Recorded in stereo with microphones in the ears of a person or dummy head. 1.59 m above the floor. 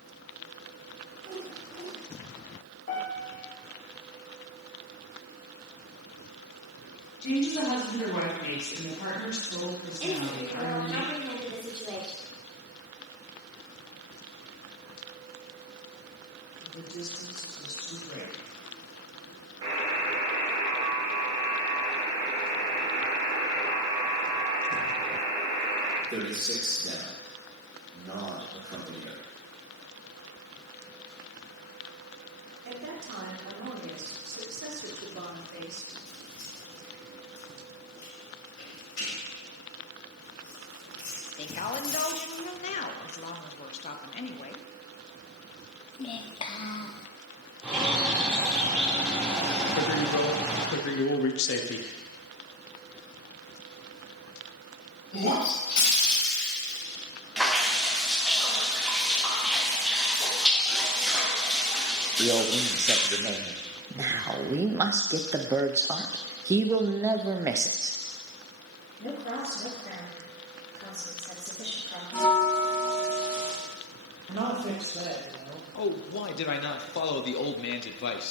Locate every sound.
1.2 s a whoosh: 15° right (ahead or behind), 3 m
2.9 s a piano: 45° left (ahead or behind), 1.6 m
7.2 s a woman speaking: 65° left (ahead or behind), 2.5 m
10.0 s a woman speaking: 5° right (ahead or behind), 1.4 m
16.6 s a woman speaking: 55° left (ahead or behind), 2.5 m
19.6 s a buzzer: 30° right (ahead or behind), 2 m
26.1 s a man speaking: 15° right (ahead or behind), 2.5 m
32.6 s a woman speaking: 60° right (ahead or behind), 1.3 m
36.1 s keys jangling: 75° left (ahead or behind), 2 m
41.4 s a woman speaking: 45° left (ahead or behind), 0.6 m
45.9 s a child speaking: 35° left (ahead or behind), 0.6 m
47.6 s a bird: 5° right (ahead or behind), 1.6 m
49.6 s a man speaking: 70° left (ahead or behind), 0.7 m
55.1 s breaking glass: 60° left (ahead or behind), 3 m
57.4 s dripping: 5° left (ahead or behind), 0.8 m
62.2 s a man speaking: 15° right (ahead or behind), 0.6 m
69.0 s a woman speaking: 30° left (ahead or behind), 2 m
72.1 s a bell: 10° left (ahead or behind), 2.5 m
74.3 s a man speaking: 35° right (ahead or behind), 1.4 m
75.8 s a man speaking: 70° left (ahead or behind), 0.6 m